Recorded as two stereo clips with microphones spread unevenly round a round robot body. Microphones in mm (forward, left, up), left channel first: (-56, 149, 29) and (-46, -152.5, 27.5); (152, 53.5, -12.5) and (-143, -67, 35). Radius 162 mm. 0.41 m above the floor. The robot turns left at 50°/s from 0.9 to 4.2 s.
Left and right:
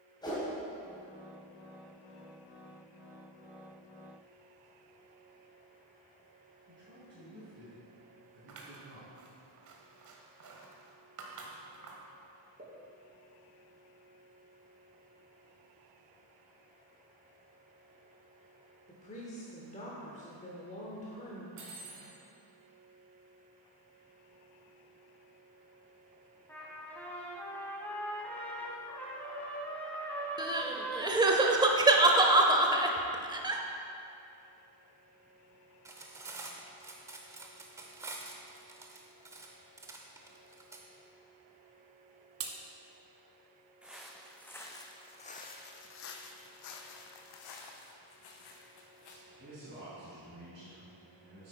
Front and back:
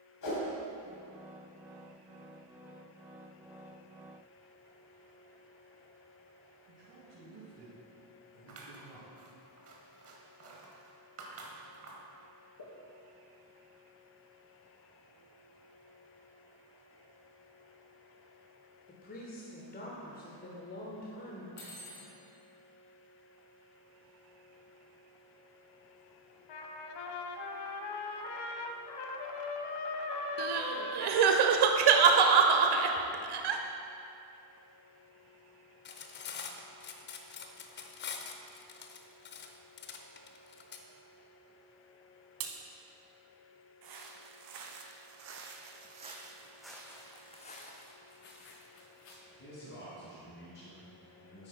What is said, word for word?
The priests and doctors have been a long time. This is oxygen reaching.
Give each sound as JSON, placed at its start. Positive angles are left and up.
{"t": 0.2, "sound": "a whoosh", "azimuth_deg": 15, "distance_m": 3.0}
{"t": 6.7, "sound": "a man speaking", "azimuth_deg": -140, "distance_m": 3.5}
{"t": 8.5, "sound": "scissors", "azimuth_deg": -110, "distance_m": 1.6}
{"t": 12.6, "sound": "a pop", "azimuth_deg": -25, "distance_m": 3.5}
{"t": 18.9, "sound": "a woman speaking", "azimuth_deg": 40, "distance_m": 1.1}
{"t": 21.6, "sound": "cutlery clinking", "azimuth_deg": -35, "distance_m": 2.0}
{"t": 26.5, "sound": "a trumpet", "azimuth_deg": 5, "distance_m": 0.8}
{"t": 30.4, "sound": "crying", "azimuth_deg": -165, "distance_m": 0.9}
{"t": 35.9, "sound": "cutlery clinking", "azimuth_deg": -10, "distance_m": 0.7}
{"t": 42.4, "sound": "a crack", "azimuth_deg": -135, "distance_m": 1.2}
{"t": 43.8, "sound": "footsteps", "azimuth_deg": -175, "distance_m": 1.5}
{"t": 49.3, "sound": "a man speaking", "azimuth_deg": -30, "distance_m": 3.5}